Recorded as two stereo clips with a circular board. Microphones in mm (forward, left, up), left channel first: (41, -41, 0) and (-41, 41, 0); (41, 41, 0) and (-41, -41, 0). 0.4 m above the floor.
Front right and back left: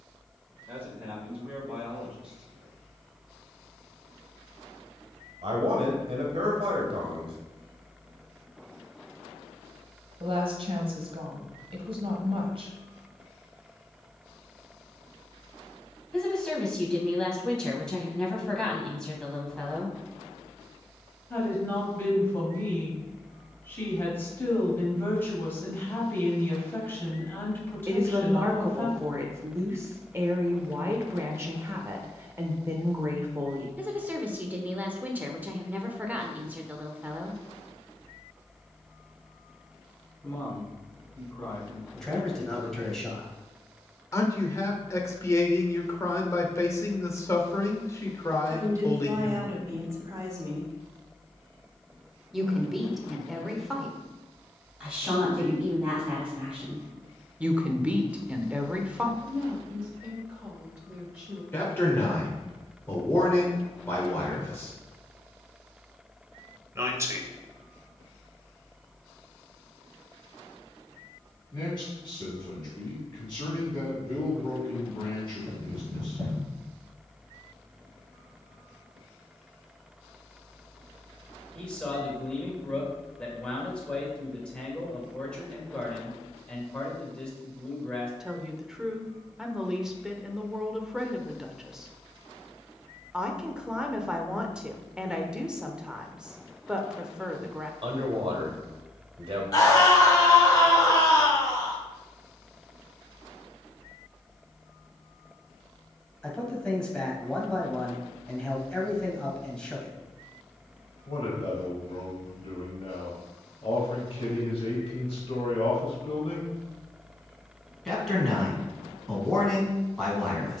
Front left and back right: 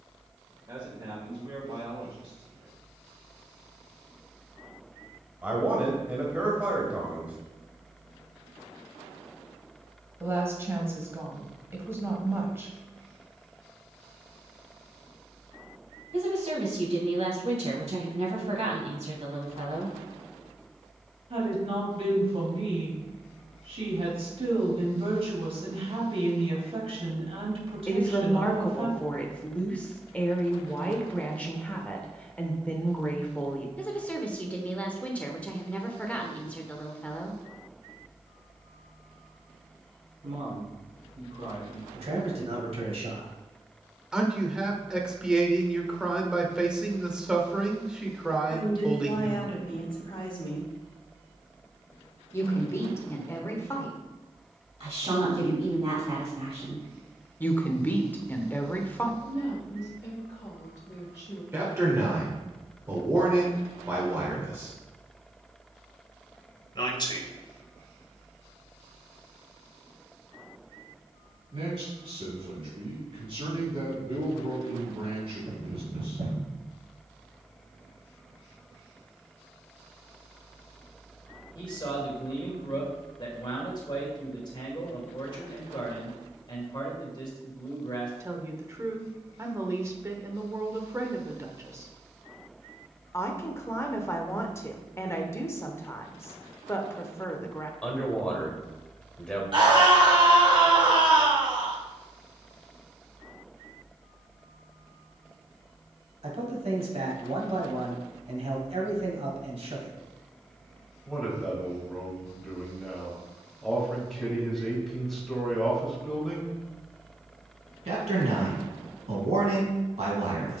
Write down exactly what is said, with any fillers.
As it happens, we are biologists. I won it in a pair of fire combos. The last chance is gone. It was not much. Because of a service you did me last winter, which I have never forgotten, answered the little fellow. Had it not been for me, she had still been virtuous and happy in the affection and protection. It is remarkable for its loose, airy, wide-branching habit and thin gray foliage. Because of a service you did me last winter, which I have never forgotten, answered the little fellow. Mom, he cried. Travers did not return a shot. Aren't you half expiating your crime by facing the suffering? She cried, holding him. Fly out at me and surprise me. You can beat in every fight. I shall not give you even that satisfaction. You can beat in every fight. Chapter nine. A Warning by Wireless. ninety. Next, said Fudgeby, concerning that Bill Brooklyn branch of the business. He saw the gleaming brook that wound its way through the tangle of orchard and garden and part of the distant blue grass. Tell you the truth, I'm the least bit in the world afraid of the Duchess. I can climb if I want to, and I do sometimes, but prefer the grass. Underwater. Down. I put the things back one by one and held everything up and shook it. What is that old rogue doing now? Offering Kitty his eighteenth-story office building? Chapter nine. A Warning by Wireless.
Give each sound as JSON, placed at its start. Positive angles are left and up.
{"t": 0.7, "sound": "a man speaking", "azimuth_deg": -165, "distance_m": 1.8}
{"t": 5.4, "sound": "a man speaking", "azimuth_deg": 150, "distance_m": 1.5}
{"t": 10.2, "sound": "a woman speaking", "azimuth_deg": 160, "distance_m": 1.7}
{"t": 16.1, "sound": "a woman speaking", "azimuth_deg": -130, "distance_m": 2.0}
{"t": 21.3, "sound": "a woman speaking", "azimuth_deg": -115, "distance_m": 2.5}
{"t": 27.9, "sound": "a woman speaking", "azimuth_deg": 105, "distance_m": 0.9}
{"t": 33.8, "sound": "a woman speaking", "azimuth_deg": 95, "distance_m": 1.0}
{"t": 40.2, "sound": "a man speaking", "azimuth_deg": -115, "distance_m": 3.0}
{"t": 41.9, "sound": "a man speaking", "azimuth_deg": -130, "distance_m": 2.5}
{"t": 44.1, "sound": "a man speaking", "azimuth_deg": -60, "distance_m": 1.0}
{"t": 48.5, "sound": "a woman speaking", "azimuth_deg": 75, "distance_m": 2.5}
{"t": 52.3, "sound": "a woman speaking", "azimuth_deg": 50, "distance_m": 1.3}
{"t": 54.8, "sound": "a woman speaking", "azimuth_deg": -145, "distance_m": 2.5}
{"t": 57.4, "sound": "a woman speaking", "azimuth_deg": 80, "distance_m": 0.8}
{"t": 59.2, "sound": "a woman speaking", "azimuth_deg": 70, "distance_m": 1.6}
{"t": 61.5, "sound": "a man speaking", "azimuth_deg": -95, "distance_m": 1.4}
{"t": 66.8, "sound": "a man speaking", "azimuth_deg": 75, "distance_m": 1.2}
{"t": 71.5, "sound": "a man speaking", "azimuth_deg": -125, "distance_m": 3.0}
{"t": 75.5, "sound": "knocking", "azimuth_deg": -120, "distance_m": 3.0}
{"t": 81.5, "sound": "a man speaking", "azimuth_deg": 30, "distance_m": 1.8}
{"t": 88.2, "sound": "a woman speaking", "azimuth_deg": -150, "distance_m": 0.8}
{"t": 93.1, "sound": "a woman speaking", "azimuth_deg": 65, "distance_m": 0.8}
{"t": 97.8, "sound": "a man speaking", "azimuth_deg": 125, "distance_m": 1.6}
{"t": 99.5, "sound": "a scream", "azimuth_deg": -100, "distance_m": 3.0}
{"t": 106.2, "sound": "a man speaking", "azimuth_deg": -125, "distance_m": 1.9}
{"t": 111.1, "sound": "a man speaking", "azimuth_deg": -40, "distance_m": 1.8}
{"t": 117.8, "sound": "a man speaking", "azimuth_deg": -135, "distance_m": 3.0}